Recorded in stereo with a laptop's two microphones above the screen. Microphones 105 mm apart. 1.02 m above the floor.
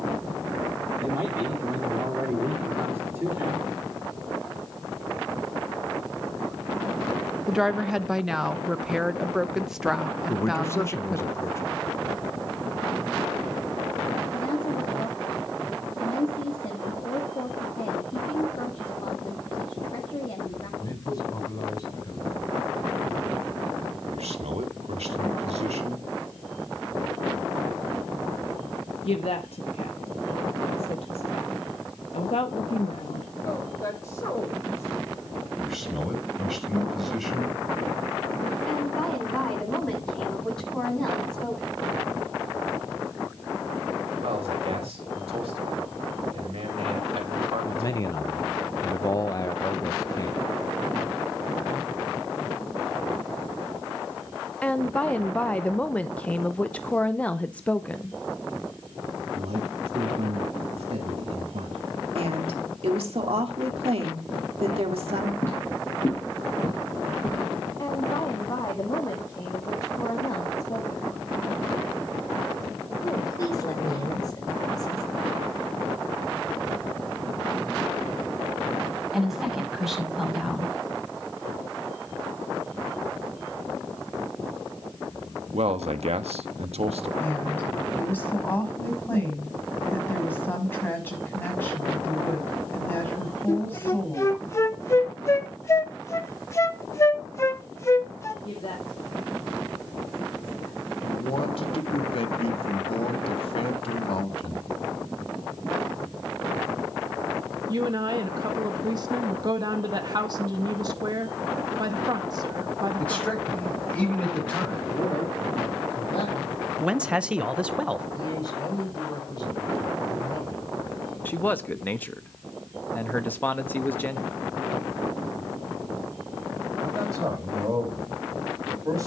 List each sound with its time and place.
1.0 s a man speaking: 25° right (ahead or behind), 2.5 m
7.5 s a woman speaking: 5° right (ahead or behind), 0.7 m
10.3 s a man speaking: 25° left (ahead or behind), 0.7 m
14.3 s a woman speaking: 50° left (ahead or behind), 1.7 m
20.8 s a man speaking: 35° left (ahead or behind), 6 m
24.1 s a man speaking: 85° right, 2 m
29.1 s a woman speaking: 70° left (ahead or behind), 1.0 m
33.4 s a woman speaking: 25° left (ahead or behind), 5.5 m
35.6 s a man speaking: centre (ahead or behind), 6 m
38.7 s a woman speaking: 5° left (ahead or behind), 8 m
44.2 s a man speaking: 75° right (ahead or behind), 4 m
47.6 s a man speaking: 35° left (ahead or behind), 0.6 m
54.6 s a woman speaking: 15° left (ahead or behind), 0.7 m
59.4 s a man speaking: 75° right (ahead or behind), 3 m
62.1 s a woman speaking: 70° right (ahead or behind), 2 m
65.4 s footsteps: 20° left (ahead or behind), 4.5 m; by 67.4 s 35° left (ahead or behind), 4.5 m
67.8 s a woman speaking: 35° left (ahead or behind), 2.5 m
73.0 s a woman speaking: 35° left (ahead or behind), 4.5 m
79.1 s a woman speaking: 5° right (ahead or behind), 6 m
85.5 s a man speaking: 80° right, 1.1 m
87.2 s a woman speaking: 20° left (ahead or behind), 6.5 m
93.5 s a flute: 25° left (ahead or behind), 0.8 m
98.4 s a woman speaking: 50° left (ahead or behind), 2.5 m
101.0 s a man speaking: 60° left (ahead or behind), 1.4 m
107.7 s a woman speaking: 40° right (ahead or behind), 1.9 m
113.0 s a man speaking: 15° left (ahead or behind), 7 m
114.9 s a man speaking: 65° left (ahead or behind), 2 m
116.8 s a man speaking: 10° right (ahead or behind), 0.5 m
118.2 s a man speaking: 40° left (ahead or behind), 5 m
121.2 s a man speaking: 20° left (ahead or behind), 1.0 m
126.8 s a man speaking: 30° right (ahead or behind), 5.5 m